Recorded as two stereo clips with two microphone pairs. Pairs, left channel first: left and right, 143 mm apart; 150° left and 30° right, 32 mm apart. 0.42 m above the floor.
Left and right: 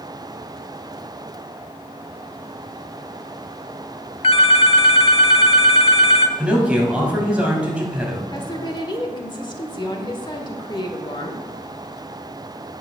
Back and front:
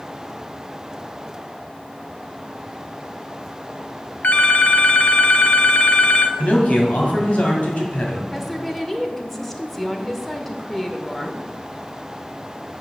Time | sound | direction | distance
4.2 | a phone ringing | 130° left | 0.7 m
6.4 | a man speaking | 175° right | 2.5 m
8.3 | a woman speaking | 80° left | 1.2 m